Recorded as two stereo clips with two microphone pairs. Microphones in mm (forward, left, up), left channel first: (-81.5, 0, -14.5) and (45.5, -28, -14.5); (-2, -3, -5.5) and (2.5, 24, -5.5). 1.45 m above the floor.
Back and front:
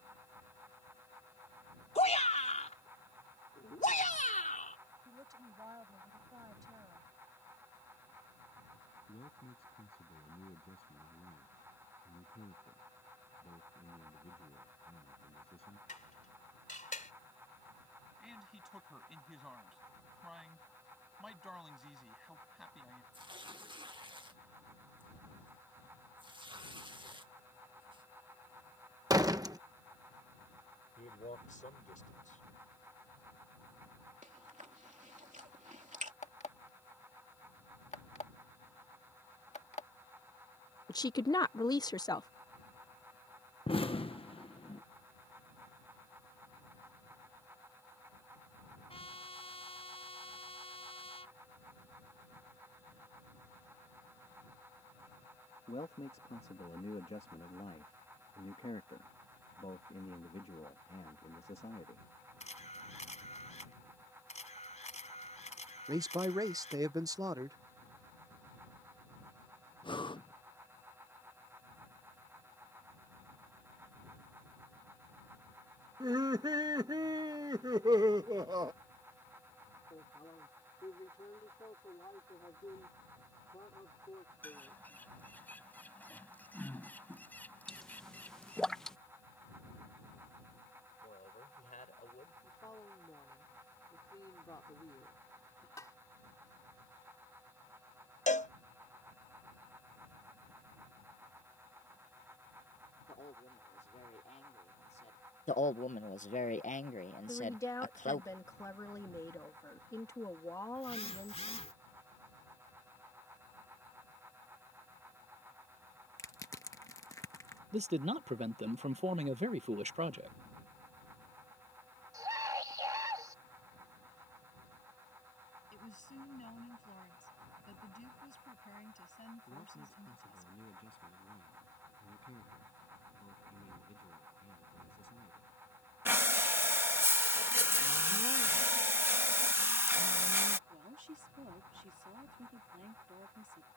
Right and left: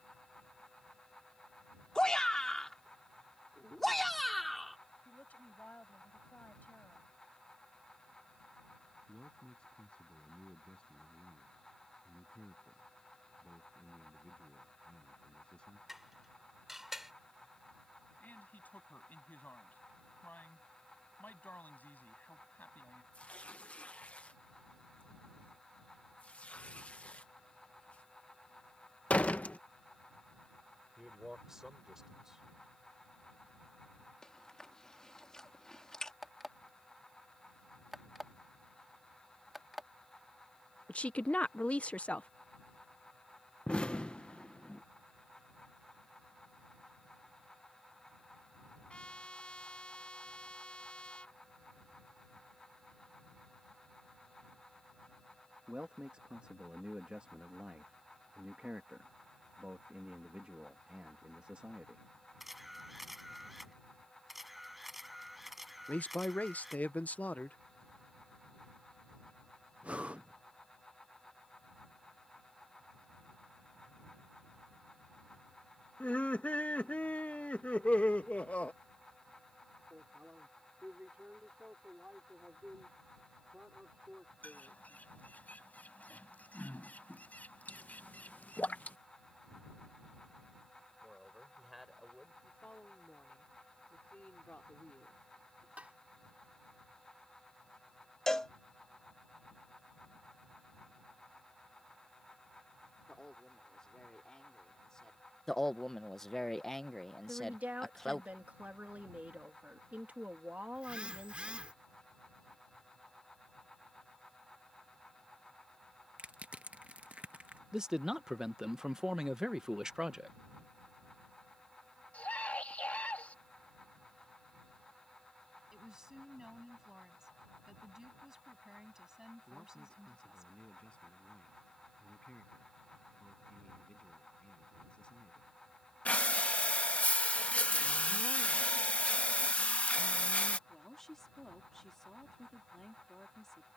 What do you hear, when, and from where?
1.9 s a shout: 160° right; by 4.8 s 170° left
5.0 s a woman speaking: 75° right
9.1 s a man speaking: 150° right
15.9 s dishes clattering: 160° left
18.2 s a man speaking: 100° right
23.1 s tearing paper: 65° right
29.1 s a door slam: 75° right
31.0 s a man speaking: 155° left
34.2 s chewing: 30° right
36.2 s an alarm clock: 170° left
40.9 s a woman speaking: 135° right
43.7 s an explosion: 145° right
48.9 s a trumpet: 150° right
55.7 s a man speaking: 130° left
62.4 s a camera shutter: 165° left
65.9 s a man speaking: 75° right
69.8 s breathing: 120° left
76.0 s laughter: 70° right
79.9 s a man speaking: 115° left
84.4 s a bird: 115° right
87.7 s a pop: 110° right
91.0 s a man speaking: 170° left
92.4 s a woman speaking: 130° right
95.8 s tapping: 105° left
98.3 s a cowbell: 170° right
103.1 s a man speaking: 165° right
105.5 s a man speaking: 175° right
107.3 s a woman speaking: 105° left
110.8 s a phone buzzing: 130° left
116.2 s crushing: 105° left
117.7 s a man speaking: 15° left
122.1 s a scream: 75° right
125.7 s a woman speaking: 150° left
129.5 s a man speaking: 150° right
136.1 s breathing: 85° right
140.7 s a woman speaking: 20° right